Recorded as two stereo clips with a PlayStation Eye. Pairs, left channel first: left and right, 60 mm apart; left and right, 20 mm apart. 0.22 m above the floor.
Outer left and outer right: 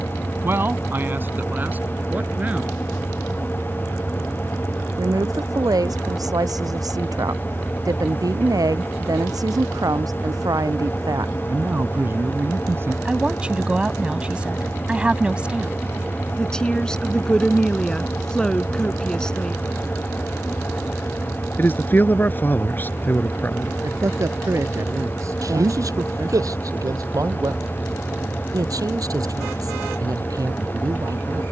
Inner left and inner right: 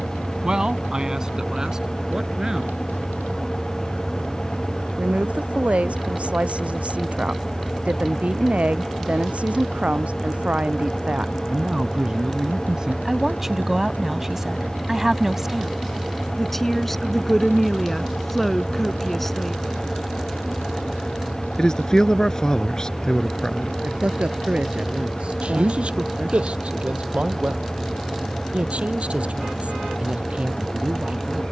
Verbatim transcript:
Well, I asked at last, what now? Remove the fillets from slices of sea trout. Dip in beaten egg, then in seasoned crumbs, and fry in deep fat. Now, Bridget, you can see. I want you to go out now, she said. I have no stamp. The tears of the good Amelia flowed copiously. It is the field of our fathers, they would have cried. I plucked up courage at once. She uses her fists against my weapons. He had changed his dress and had pale blue-white hair.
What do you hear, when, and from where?
0.4 s a man speaking: 40° right (ahead or behind); by 2.8 s 25° right (ahead or behind)
5.0 s a woman speaking: 85° right
11.5 s a man speaking: 40° right (ahead or behind)
13.1 s a woman speaking: 20° right (ahead or behind)
16.4 s a woman speaking: 10° left (ahead or behind)
21.6 s a man speaking: 30° left (ahead or behind)
23.8 s a man speaking: 60° right (ahead or behind)
25.4 s a man speaking: 65° right (ahead or behind)
28.5 s a woman speaking: 75° right (ahead or behind)